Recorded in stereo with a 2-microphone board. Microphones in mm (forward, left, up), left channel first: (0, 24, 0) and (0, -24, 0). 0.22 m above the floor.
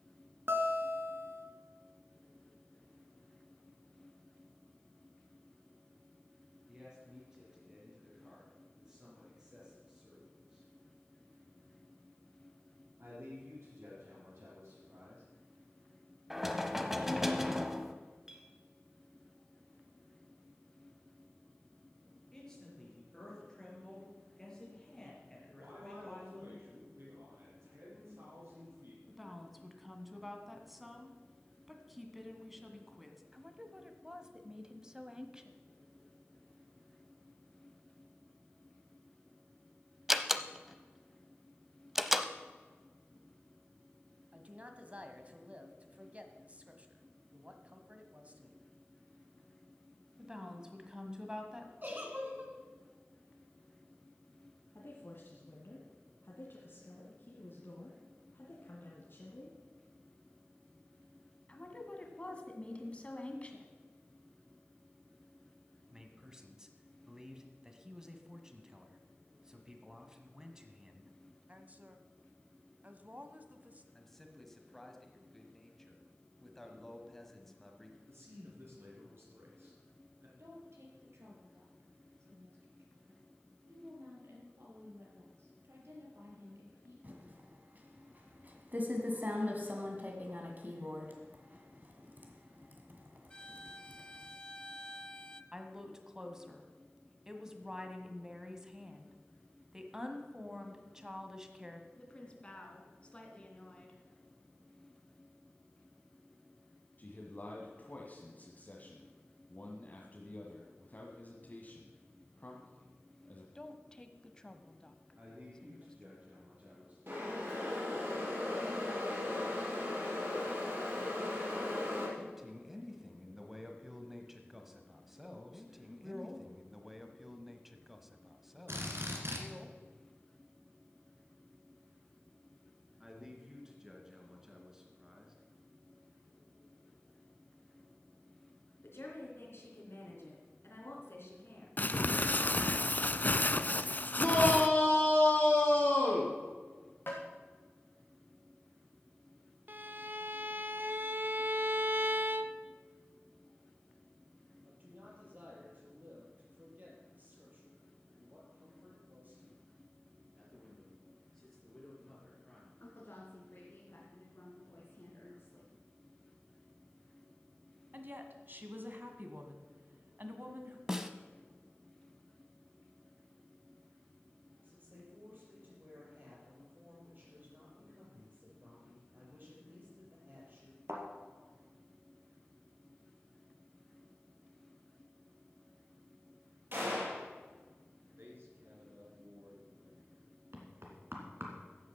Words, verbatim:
He asked me to get into the car with somewhat excessive surliness. I leave you to judge how much I was surprised. Instantly, the earth trembled as it had at the earthquake last week. ten thousand feet. The balance would come to about that sum, but keep it and we shall be quits. I wonder what it was that made him so anxious. I do not desire to live to forget this scripture, and what comfort it was to me. The balance would come to about that. Have they forced his window? Have they took a skeleton key to his door? Have they come down the chimney? I wonder what it was that made him so anxious. Many persons believed that he was a fortune teller, so people often went to him. And sir, as long as the I'm simply surprised at your good nature. With our low peasants, Maverick. The scene of this labor was the race. Don't take the trouble, Doctor, said Mister Trevor. We will mount and follow you at once to identify him if he can. This is the sound of someone typing on a keyboard. I looked closer. It was writing in Mary's hand. The unformed, childish character. The prince bowed, slightly annoyed. She had lied twice in succession, one after the other, without hesitation, promptly. As a Don't take the trouble, Doctor. I leave you to judge how much I was. Painting anything in the way of ill-natured gossip ourselves. Painting anything in the way of ill-natured gossip ourselves. I leave you to judge how much I was surprised. But Germany thinks she can manage it, and I won't say she can't. I do not desire to live to forget the scripture, and what comfort it was to me. At the window sits the widowed mother crying. Uncle John seemed greatly impacted and wrung the boy's hand earnestly. And yet, she was a happy woman, and a woman who... Since they forced me to wear a hat in a form which does not become me, said Donkey, I wish at least that the hat should... Base Canada Ward.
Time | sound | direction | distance
0.5 | a guitar | 60° right (ahead or behind) | 1.5 m
6.7 | a man speaking | 15° right (ahead or behind) | 4 m
13.0 | a man speaking | 75° right (ahead or behind) | 7.5 m
16.3 | knocking | 5° right (ahead or behind) | 1.0 m
18.3 | a clink | 10° right (ahead or behind) | 2.0 m
22.3 | a man speaking | 10° left (ahead or behind) | 5 m
25.5 | a man speaking | 70° right (ahead or behind) | 7.5 m
29.1 | a woman speaking | 5° right (ahead or behind) | 1.7 m
33.3 | a woman speaking | 15° right (ahead or behind) | 1.0 m
40.1 | a door slam | 5° right (ahead or behind) | 0.7 m
44.3 | a man speaking | 30° right (ahead or behind) | 1.3 m
50.2 | a woman speaking | 15° right (ahead or behind) | 1.5 m
51.8 | a giggle | 40° right (ahead or behind) | 2.5 m
54.8 | a woman speaking | 60° left (ahead or behind) | 1.8 m
61.5 | a woman speaking | 30° left (ahead or behind) | 1.7 m
65.9 | a man speaking | 15° right (ahead or behind) | 1.5 m
71.5 | a woman speaking | 35° right (ahead or behind) | 1.1 m
74.0 | a man speaking | 10° left (ahead or behind) | 1.4 m
78.1 | a man speaking | 60° right (ahead or behind) | 3.5 m
80.4 | a woman speaking | 70° right (ahead or behind) | 4.5 m
87.0 | typing on a keyboard | 40° right (ahead or behind) | 1.9 m
93.3 | a violin | 20° left (ahead or behind) | 0.6 m
95.5 | a woman speaking | 10° right (ahead or behind) | 1.5 m
102.0 | a woman speaking | 25° left (ahead or behind) | 2.5 m
107.0 | a man speaking | 40° left (ahead or behind) | 1.5 m
113.5 | a woman speaking | 20° left (ahead or behind) | 1.0 m
115.2 | a man speaking | 40° right (ahead or behind) | 4 m
117.1 | boiling | 55° right (ahead or behind) | 5.5 m
122.2 | a man speaking | 5° right (ahead or behind) | 1.2 m
125.5 | a man speaking | 5° right (ahead or behind) | 1.1 m
128.7 | a drill | 60° right (ahead or behind) | 2.0 m
133.0 | a man speaking | 10° right (ahead or behind) | 2.5 m
138.8 | a woman speaking | 65° left (ahead or behind) | 3 m
141.8 | crumpling | 40° left (ahead or behind) | 0.5 m
144.2 | a shout | 40° left (ahead or behind) | 6 m
147.1 | tapping | 50° left (ahead or behind) | 4 m
149.7 | a violin | 45° right (ahead or behind) | 0.5 m
154.7 | a man speaking | 40° right (ahead or behind) | 5 m
160.3 | a man speaking | 10° left (ahead or behind) | 5.5 m
162.8 | a woman speaking | 55° left (ahead or behind) | 2 m
167.9 | a woman speaking | 45° right (ahead or behind) | 1.6 m
170.9 | a snare drum | 10° right (ahead or behind) | 0.8 m
174.6 | a woman speaking | 45° right (ahead or behind) | 5.5 m
180.9 | a thud | 80° right | 2.5 m
186.7 | a gunshot | 55° right (ahead or behind) | 5.5 m
188.2 | a man speaking | 55° right (ahead or behind) | 2.5 m
190.5 | knocking | 60° right (ahead or behind) | 2.5 m